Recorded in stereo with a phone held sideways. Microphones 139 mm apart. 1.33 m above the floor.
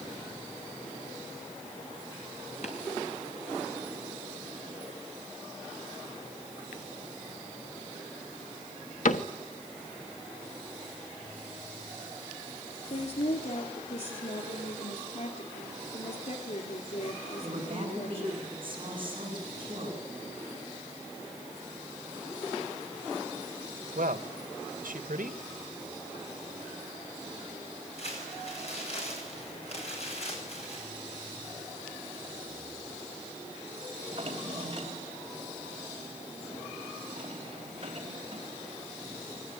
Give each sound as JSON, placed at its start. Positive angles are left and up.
{"t": 2.6, "sound": "tapping", "side_deg": 55, "distance_m": 5.0}
{"t": 9.1, "sound": "a cupboard door", "side_deg": 65, "distance_m": 1.2}
{"t": 12.9, "sound": "a woman speaking", "side_deg": 55, "distance_m": 4.0}
{"t": 17.4, "sound": "a woman speaking", "side_deg": -40, "distance_m": 9.5}
{"t": 23.9, "sound": "a man speaking", "side_deg": -80, "distance_m": 1.4}
{"t": 28.0, "sound": "crumpling", "side_deg": 50, "distance_m": 9.0}
{"t": 34.0, "sound": "a drawer", "side_deg": -40, "distance_m": 3.0}